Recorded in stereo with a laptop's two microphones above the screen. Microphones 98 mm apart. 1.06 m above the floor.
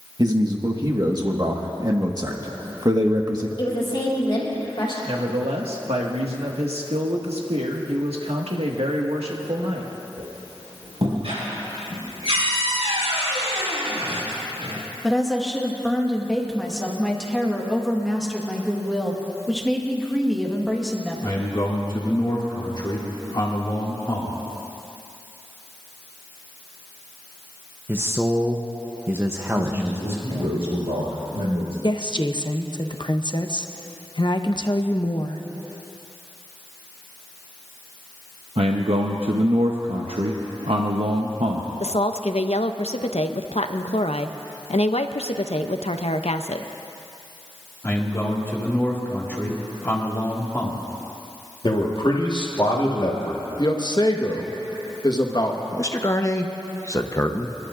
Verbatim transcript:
His musical heroes were Bach and Mozart, for they represent... It was the same lit question. Nevertheless, by reason of his skill with the spear, he was counted a very worshipful knight. But as I should have burned and baked myself, my terror overmastered my goodwill, which made me greedy of embracing them. I am going to the north country on a long hunt. His soul is as hellish as his words. Yes, Jason, said the princess, and I can tell you more. I am going to the north country on a long hunt. The salts give a yellow precipitate with platinum chloride, and a white precipitate with tartaric acid. I am going to the north country on a long hunt. There were pretty spotted leopards. The Otsego is about... Mister Garney, said Curtin,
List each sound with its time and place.
0.2 s a man speaking: 40° right (ahead or behind), 1.4 m
3.6 s a woman speaking: 55° left (ahead or behind), 3 m
5.0 s a man speaking: 80° right, 1.7 m
10.2 s a squeak: 80° right, 5 m
15.0 s a woman speaking: 5° left (ahead or behind), 1.4 m
21.2 s a man speaking: 45° left (ahead or behind), 1.9 m
27.9 s a man speaking: 20° right (ahead or behind), 0.7 m
29.5 s a man speaking: 80° right, 5.5 m
31.8 s a woman speaking: 50° left (ahead or behind), 0.6 m
38.6 s a man speaking: 75° right (ahead or behind), 0.8 m
41.8 s a woman speaking: 85° left, 0.6 m
47.8 s a man speaking: 25° left (ahead or behind), 1.8 m
51.6 s a man speaking: 50° left (ahead or behind), 1.5 m
53.6 s a man speaking: 40° left (ahead or behind), 1.3 m
55.7 s a man speaking: 30° left (ahead or behind), 0.8 m